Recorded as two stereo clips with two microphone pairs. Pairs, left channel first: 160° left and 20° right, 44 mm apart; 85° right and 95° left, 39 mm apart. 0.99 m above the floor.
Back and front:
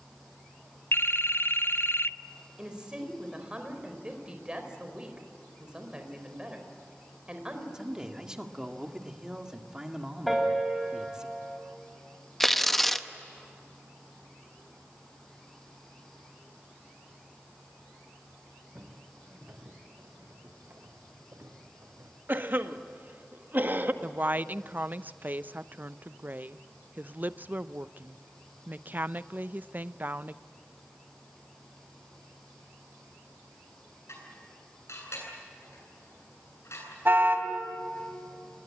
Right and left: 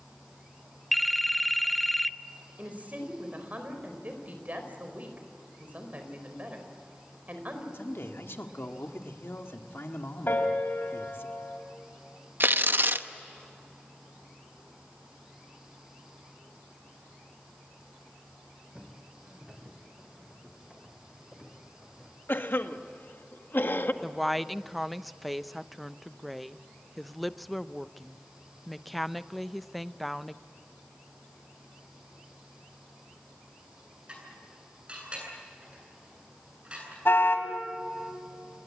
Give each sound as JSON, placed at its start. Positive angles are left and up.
{"t": 0.9, "sound": "a phone ringing", "azimuth_deg": 180, "distance_m": 0.5}
{"t": 2.6, "sound": "a woman speaking", "azimuth_deg": 45, "distance_m": 4.5}
{"t": 7.7, "sound": "a man speaking", "azimuth_deg": -100, "distance_m": 1.9}
{"t": 10.3, "sound": "a piano", "azimuth_deg": -110, "distance_m": 4.0}
{"t": 12.4, "sound": "tearing paper", "azimuth_deg": 70, "distance_m": 1.0}
{"t": 18.8, "sound": "footsteps", "azimuth_deg": 30, "distance_m": 4.0}
{"t": 22.3, "sound": "a cough", "azimuth_deg": -60, "distance_m": 1.6}
{"t": 24.0, "sound": "a woman speaking", "azimuth_deg": 15, "distance_m": 0.6}
{"t": 34.1, "sound": "dishes clattering", "azimuth_deg": 155, "distance_m": 9.0}
{"t": 37.0, "sound": "a car horn", "azimuth_deg": -65, "distance_m": 3.0}